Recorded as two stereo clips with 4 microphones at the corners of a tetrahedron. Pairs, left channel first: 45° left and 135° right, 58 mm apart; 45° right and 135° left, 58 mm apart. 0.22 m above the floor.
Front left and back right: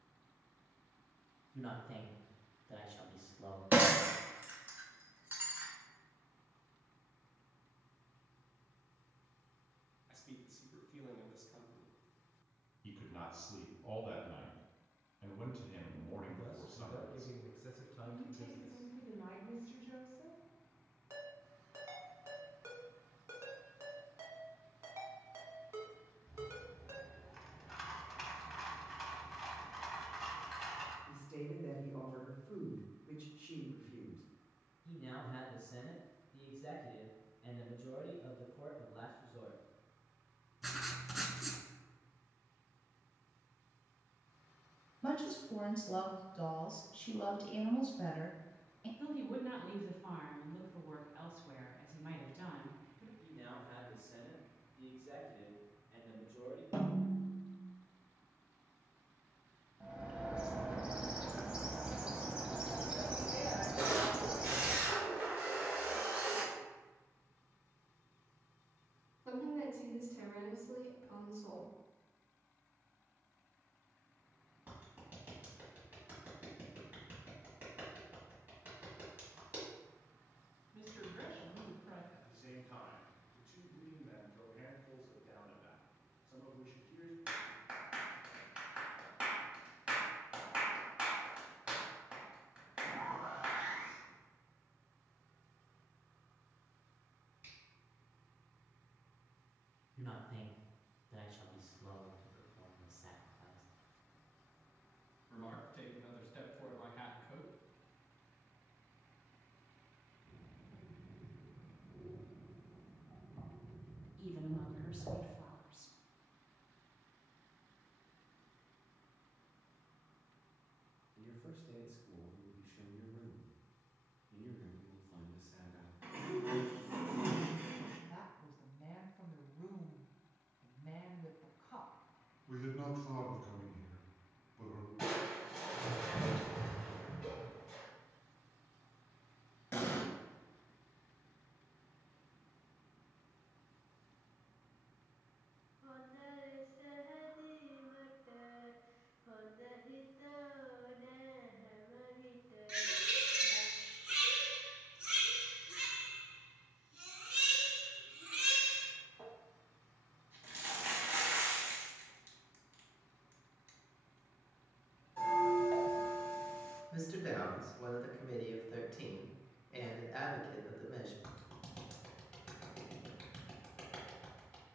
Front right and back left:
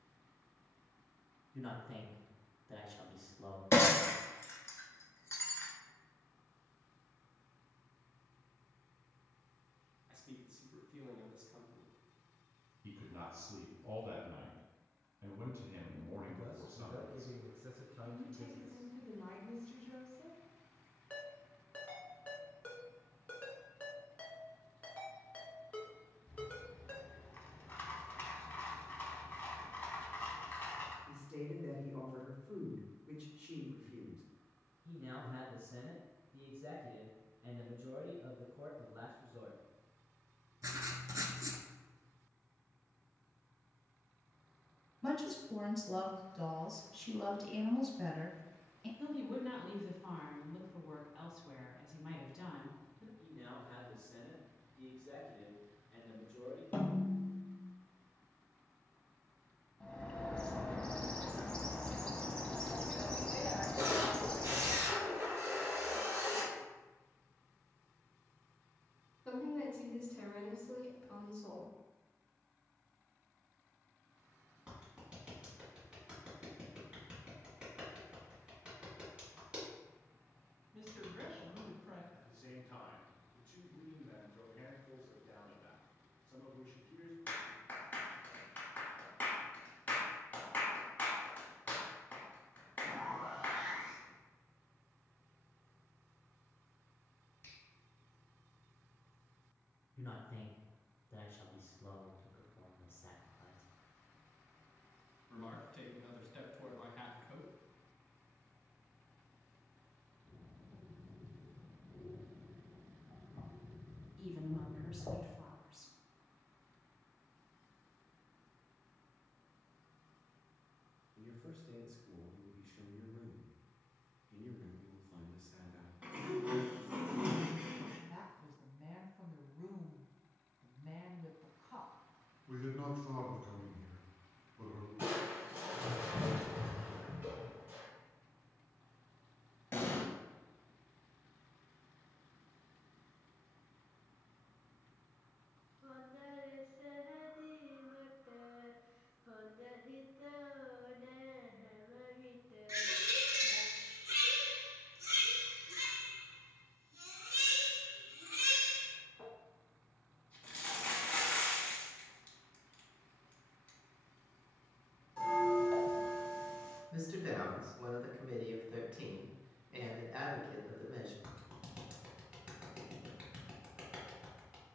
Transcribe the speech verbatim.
Do not think that I shall be slow. I speak the secret feeling of this company. He could not sleep all that night, and went to him in the morning Thus, before sunrise. Without giving excessive time Have to you taken business. some for the night, Mister Joseph? He stated that he offered her food, which she refused. He now had the Senate, the executive, and a majority of the court of last resort. Much as Florence loved dolls, she loved animals better. Though he would not leave the farm and look for work elsewhere, as he might have done, he now had the Senate, the executive, and a majority. Nobody's there. Something that seizes tyrannously upon the soul. Mister Gresham with Franca. At the same time, the two bleeding men throw handfuls of down at them, some of which appears... Do not think that I shall be slow to perform this sacrifice. Remark, take another step toward my hat and coat. Even among her sweet flowers. On your first day at school, you will be shown your room. In your room, you will find a sad apple. That was the man from the room. The man with the cup. We had not thought of coming here, but our... Honda sahadi mata, Honda hito na hamahita. Mister Downs, one of the committee of thirteen, and an advocate of the measure.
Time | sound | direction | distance
1.5 | a man speaking | 160° right | 1.0 m
3.7 | breaking glass | 80° right | 0.9 m
10.1 | a man speaking | 140° left | 1.0 m
12.8 | a man speaking | 115° left | 1.5 m
16.3 | a man speaking | 105° left | 1.6 m
18.0 | a woman speaking | 115° right | 1.9 m
21.1 | a ringtone | 110° right | 0.9 m
26.3 | a rattle | 45° right | 0.7 m
31.1 | a woman speaking | straight behind | 1.9 m
34.9 | a man speaking | 105° left | 1.7 m
40.6 | writing | 140° left | 0.5 m
45.0 | a woman speaking | 40° left | 0.9 m
49.0 | a woman speaking | 155° right | 1.4 m
53.2 | a man speaking | 125° right | 2.0 m
56.7 | a snare drum | 105° right | 1.5 m
59.8 | a bird | 90° right | 0.6 m
63.8 | a camera shutter | 170° left | 1.5 m
69.2 | a woman speaking | 115° right | 2.0 m
74.7 | a clap | 165° right | 1.7 m
80.7 | a woman speaking | 155° right | 1.5 m
82.1 | a man speaking | 80° right | 1.5 m
87.3 | a clap | 80° right | 1.2 m
92.8 | a zipper | 160° right | 1.2 m
97.4 | a finger snap | 85° right | 1.5 m
100.0 | a man speaking | 60° right | 1.4 m
105.3 | a man speaking | 10° left | 1.2 m
110.3 | breathing | 85° right | 1.1 m
114.2 | a woman speaking | 160° right | 1.2 m
121.2 | a man speaking | 120° right | 1.6 m
126.0 | a sliding door | 175° right | 0.7 m
128.1 | a woman speaking | 35° left | 1.0 m
132.5 | a man speaking | 145° left | 1.1 m
135.0 | crushing | 130° left | 1.9 m
139.7 | an explosion | 5° right | 0.6 m
145.8 | singing | 160° right | 0.8 m
152.7 | a bird | 155° left | 0.9 m
159.2 | crumpling | 100° right | 1.0 m
165.2 | a bell | 5° left | 0.9 m
166.9 | a man speaking | 115° left | 1.2 m
171.2 | a clap | 100° left | 1.3 m